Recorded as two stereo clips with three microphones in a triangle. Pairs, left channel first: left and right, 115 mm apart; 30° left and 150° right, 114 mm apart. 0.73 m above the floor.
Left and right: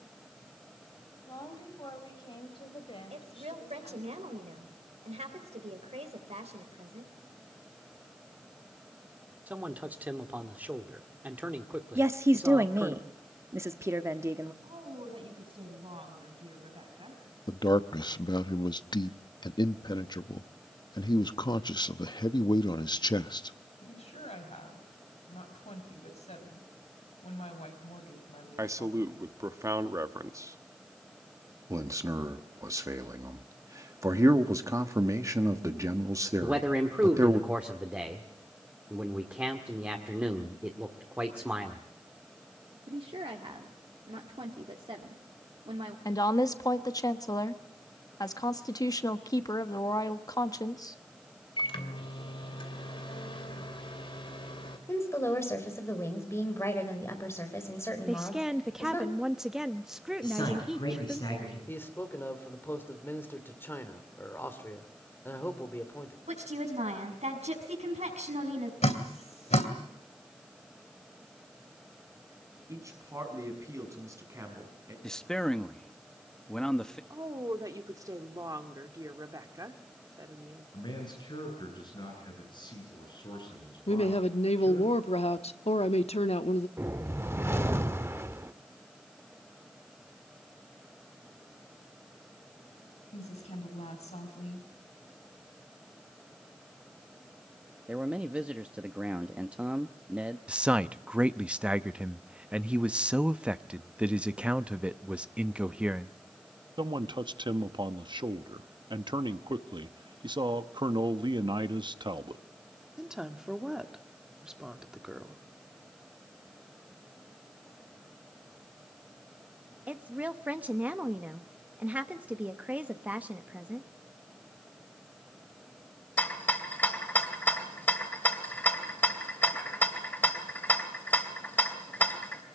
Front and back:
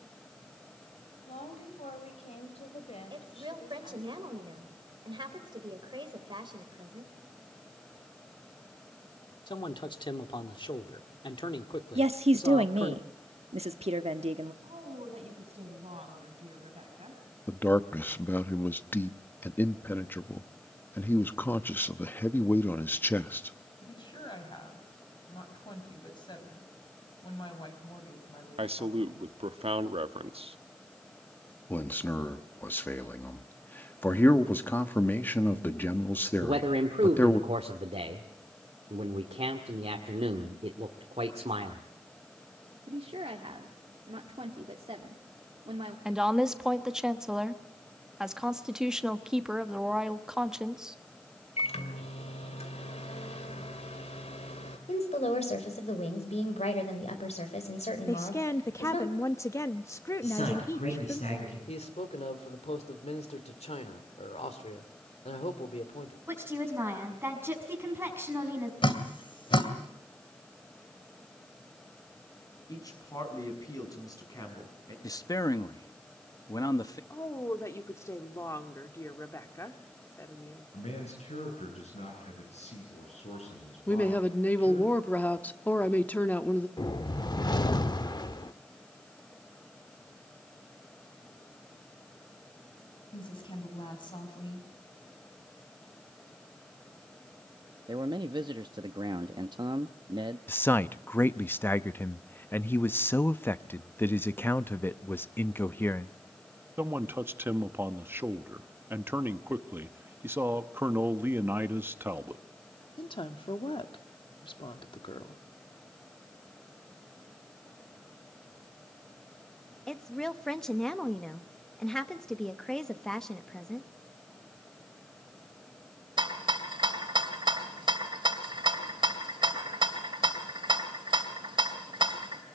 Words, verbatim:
Long before we came to the bench. It's real French enamel in it, and happens to be a craze of fashion at present. Someone touched him upon the shoulder, and turning quickly... Yes, he's doing me, Missus Peter Van Degen. Oh, that you could stay longer with you, Rebecca. The darkness about him was deep and impenetrable, and he was conscious of a heavy weight on his chest. I'm sure I have. Not twenty, but seven. When my wife mortgaged my... I salute with profound reverence. Flint's nerve was failing him, for here was confirmation of the general's theory. The weather improved in the course of the day. When we camped in the afternoon, it looked quite smiling. To be sure I have. Not twenty, but seven. When my... And on this point the Chancellor, as constitutional keeper of the royal conscience... Hence the lower surface of the wings being brighter than the upper surface in certain They moths, scanned the cabin well. once again, scrutinizing Son, each of them. Staggered. He is spoken of for the post of Minister to China, or Austria, and I hope will be appointed. Which do you admire, that gypsy complexion or Lena's? Each partly appealed to Mister Campbell. Despairingly, went on the fi- Oh, that you could stay longer here, Rebecca, said Emil. A man's character does not have its seat or source of its We may have a naval war, perhaps, or I may turn out one of the... Missus Campbell laughed softly. There were many visitors to the ground, and Tom, Ned... The sight greatly staggered him, and he was so affected that his account of it was incoherent. Someone touched him upon the shoulder, and turning quickly, he saw Colonel Leonidas Talbot. In time for what? Responded the girl. It's real French enamel, you know, and happens to be a craze of fashion at present.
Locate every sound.
1.3 s a woman speaking: 35° left, 4.5 m; by 4.1 s 70° left, 3 m
3.1 s a woman speaking: 105° right, 4 m
9.5 s a man speaking: 15° right, 1.4 m
11.9 s a woman speaking: 155° right, 1.0 m
14.6 s a woman speaking: 130° right, 5.5 m
17.5 s a man speaking: 90° left, 0.7 m
23.8 s a woman speaking: 75° left, 5.5 m
28.6 s a man speaking: 150° right, 1.0 m
31.7 s a man speaking: 35° right, 1.3 m
36.4 s a man speaking: 165° right, 1.8 m
42.9 s a woman speaking: 120° right, 1.8 m
46.0 s a woman speaking: 130° left, 1.1 m
51.6 s a microwave: 50° left, 2.5 m
54.9 s a woman speaking: 25° left, 4 m
58.1 s a woman speaking: 10° right, 0.6 m
60.2 s a man speaking: 40° left, 10 m
61.7 s a man speaking: 20° left, 2.5 m
66.3 s a woman speaking: 80° right, 5.5 m
68.8 s dripping: 75° left, 2.5 m
72.7 s a man speaking: 25° right, 6 m
75.0 s a man speaking: 10° left, 0.9 m
77.1 s a woman speaking: 35° right, 1.7 m
80.7 s a man speaking: 45° left, 9.5 m
83.9 s a woman speaking: 105° left, 1.0 m
86.8 s a whoosh: 20° right, 0.7 m
93.1 s a woman speaking: 75° left, 5 m
97.9 s a man speaking: 165° right, 0.7 m
100.5 s a man speaking: 20° right, 0.6 m
106.8 s a man speaking: 90° right, 0.9 m
113.0 s a woman speaking: 5° right, 1.4 m
119.9 s a woman speaking: 45° right, 1.0 m
126.2 s a rattle: 165° left, 2.5 m